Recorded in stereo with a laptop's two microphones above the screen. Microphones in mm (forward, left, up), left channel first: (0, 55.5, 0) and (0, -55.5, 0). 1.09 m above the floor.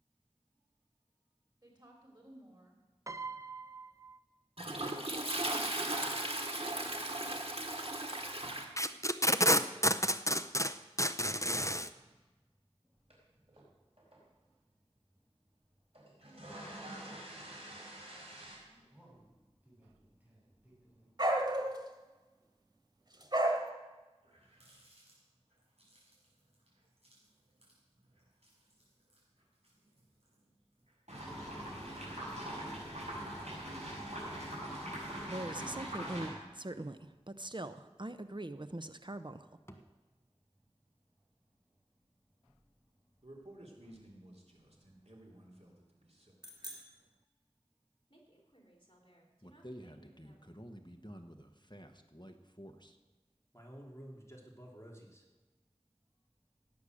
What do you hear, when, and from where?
1.6 s a woman speaking: 40° right (ahead or behind), 3 m
3.1 s a piano: 30° right (ahead or behind), 0.6 m
4.6 s a toilet flushing: 60° right (ahead or behind), 1.4 m
8.8 s tape being pulled: 25° left (ahead or behind), 0.5 m
13.1 s a toilet flushing: 65° right (ahead or behind), 4.5 m
18.7 s a man speaking: 15° right (ahead or behind), 7.5 m
21.2 s a dog barking: 40° right (ahead or behind), 1.6 m
24.2 s a running tap: 65° right (ahead or behind), 6 m
31.1 s boiling: 85° right, 6.5 m
35.3 s a woman speaking: 45° right (ahead or behind), 0.6 m
39.7 s a thud: 25° left (ahead or behind), 1.3 m
43.2 s a man speaking: 70° right (ahead or behind), 3 m
46.4 s a bicycle bell: 35° right (ahead or behind), 2 m
48.1 s a woman speaking: 50° left (ahead or behind), 4 m
49.4 s a man speaking: 40° left (ahead or behind), 1.2 m
53.5 s a man speaking: 25° left (ahead or behind), 3 m